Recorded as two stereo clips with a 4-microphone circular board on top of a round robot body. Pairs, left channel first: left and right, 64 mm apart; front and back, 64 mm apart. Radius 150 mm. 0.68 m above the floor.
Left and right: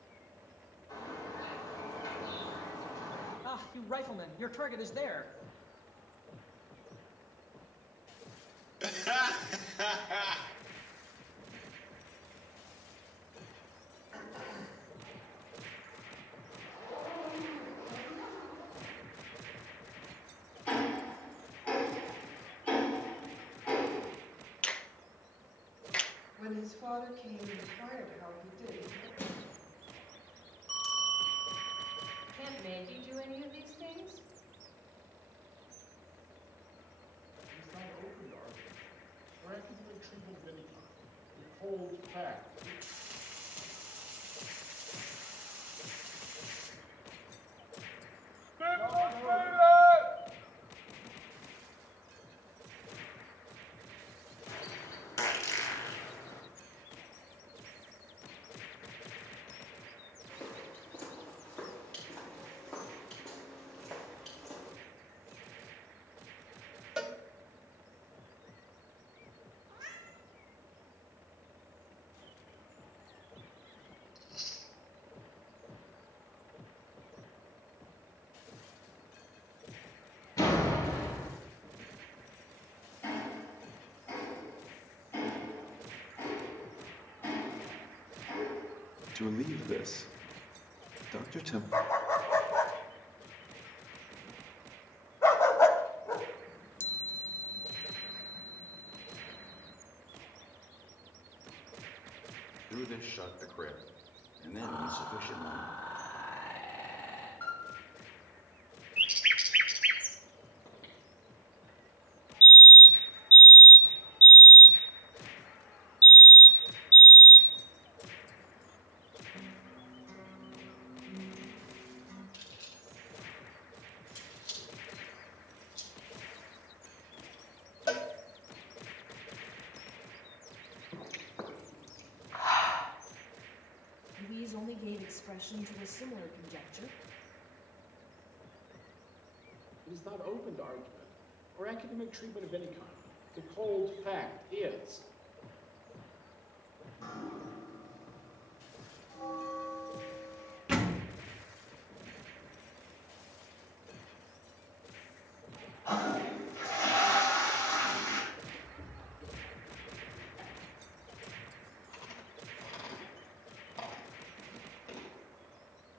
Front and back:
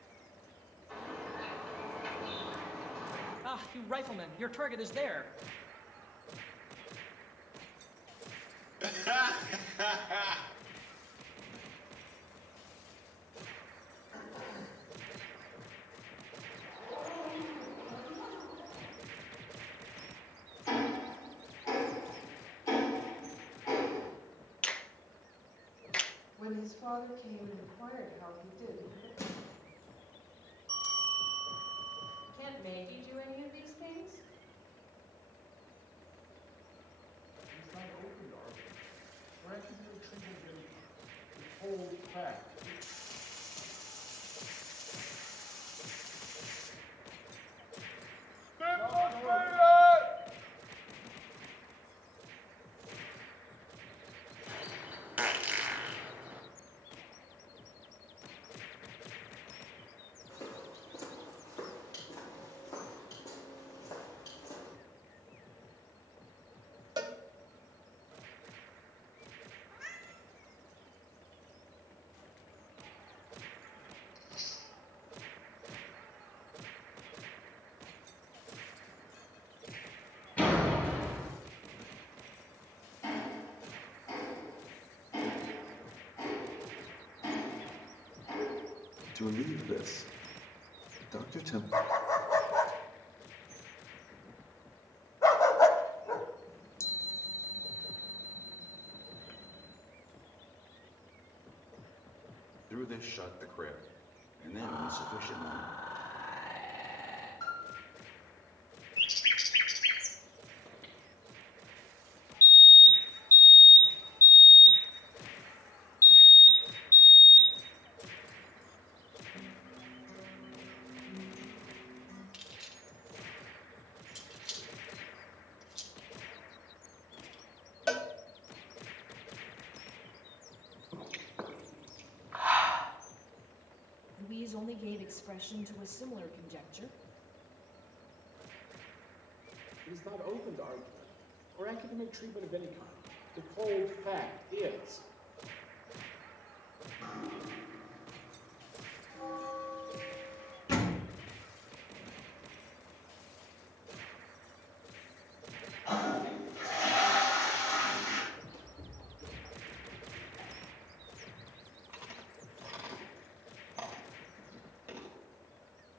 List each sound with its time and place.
0.9 s a bird: 70° left, 5.5 m
3.4 s a man speaking: 100° left, 0.9 m
8.8 s laughter: 160° right, 1.1 m
14.1 s throat clearing: 10° right, 3.5 m
16.6 s a zipper: 55° left, 4.5 m
20.7 s ticking: 20° left, 3 m
24.6 s a finger snap: 45° left, 0.7 m
26.4 s a woman speaking: 5° right, 4.5 m
29.2 s an explosion: 35° left, 1.3 m
30.7 s a bell: straight ahead, 4 m
32.3 s a woman speaking: 20° right, 3.5 m
37.5 s a man speaking: 50° right, 2 m
42.8 s frying: 30° right, 1.1 m
48.6 s a shout: 70° right, 1.2 m
54.5 s a bird: 110° left, 2.5 m
60.3 s footsteps: 30° left, 5.5 m; by 64.7 s straight ahead, 5.5 m
67.0 s a cowbell: 170° right, 0.8 m
69.7 s a cat meowing: 100° right, 0.6 m
74.2 s chewing: 5° right, 3 m
80.4 s a door slam: 70° left, 4 m
83.0 s ticking: 35° left, 5.5 m
89.2 s a man speaking: 10° left, 1.2 m
91.7 s a dog barking: 40° left, 0.6 m
96.5 s a chime: 40° left, 0.7 m
102.7 s a man speaking: 40° left, 1.4 m
104.6 s a rattle: 35° left, 5.5 m
107.4 s a piano: 30° left, 5.5 m
109.0 s a bird: 20° right, 0.8 m
110.7 s breathing: 55° left, 3 m
112.4 s a fire alarm: 25° left, 3 m
119.3 s a guitar: 40° right, 3 m
122.3 s keys jangling: 100° left, 1.5 m
127.9 s a cowbell: 80° left, 1.0 m
130.9 s a pop: 115° left, 2.5 m
134.2 s a woman speaking: 50° left, 1.3 m
139.9 s a man speaking: 160° right, 1.6 m
146.8 s dripping: 80° left, 4.5 m
149.1 s a bell: 60° left, 3 m
150.7 s a door slam: 15° right, 1.7 m
155.8 s a toilet flushing: 40° left, 6 m
158.3 s running footsteps: straight ahead, 5.5 m; by 161.6 s 10° right, 6.5 m
161.9 s chewing: 125° left, 1.5 m